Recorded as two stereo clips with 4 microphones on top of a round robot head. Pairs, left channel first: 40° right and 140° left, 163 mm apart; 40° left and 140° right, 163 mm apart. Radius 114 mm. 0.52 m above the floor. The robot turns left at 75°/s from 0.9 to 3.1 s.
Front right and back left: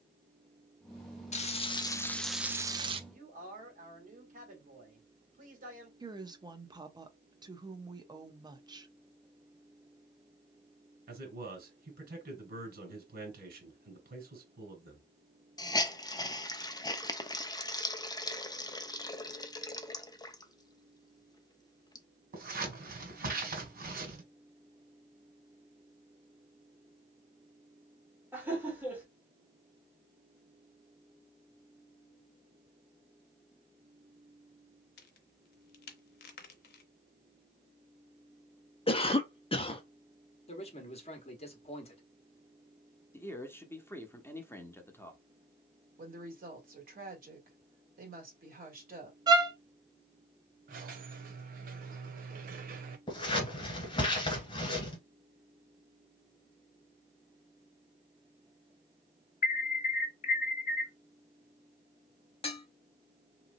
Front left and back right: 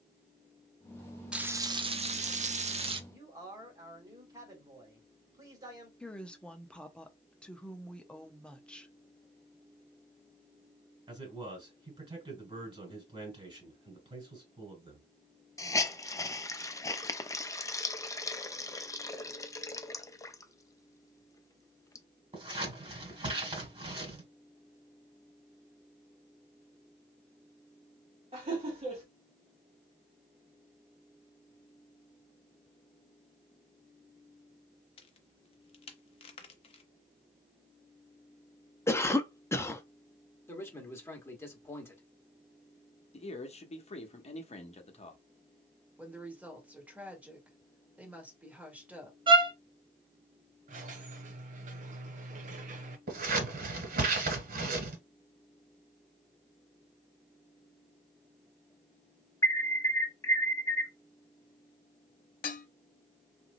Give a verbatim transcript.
You are our new cabin boy. Pleased I am. Here is one, Papa, to whom we owe much. As it was, he protected the birds on his plantation, and the place was full of them. Richmond was frankly disappointed. The ears should be free from any fringe at the top. When the results are tragic, they must be hushed up.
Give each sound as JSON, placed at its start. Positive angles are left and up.
{"t": 1.3, "sound": "frying", "azimuth_deg": -55, "distance_m": 0.7}
{"t": 3.1, "sound": "a man speaking", "azimuth_deg": 155, "distance_m": 2.0}
{"t": 6.0, "sound": "a woman speaking", "azimuth_deg": 120, "distance_m": 0.7}
{"t": 11.1, "sound": "a man speaking", "azimuth_deg": 165, "distance_m": 2.0}
{"t": 15.6, "sound": "a hiss", "azimuth_deg": -10, "distance_m": 0.6}
{"t": 22.3, "sound": "scissors", "azimuth_deg": 165, "distance_m": 2.0}
{"t": 28.3, "sound": "laughter", "azimuth_deg": -150, "distance_m": 1.5}
{"t": 35.0, "sound": "a crack", "azimuth_deg": -15, "distance_m": 0.6}
{"t": 38.9, "sound": "a cough", "azimuth_deg": -25, "distance_m": 0.8}
{"t": 40.5, "sound": "a man speaking", "azimuth_deg": -25, "distance_m": 1.1}
{"t": 43.1, "sound": "a man speaking", "azimuth_deg": 25, "distance_m": 0.9}
{"t": 46.0, "sound": "a woman speaking", "azimuth_deg": 140, "distance_m": 1.7}
{"t": 49.3, "sound": "a violin", "azimuth_deg": -175, "distance_m": 0.8}
{"t": 50.7, "sound": "a squeak", "azimuth_deg": 175, "distance_m": 0.6}
{"t": 53.1, "sound": "scissors", "azimuth_deg": -105, "distance_m": 1.4}
{"t": 59.4, "sound": "an alarm", "azimuth_deg": -25, "distance_m": 0.7}
{"t": 62.4, "sound": "dishes clattering", "azimuth_deg": 10, "distance_m": 0.9}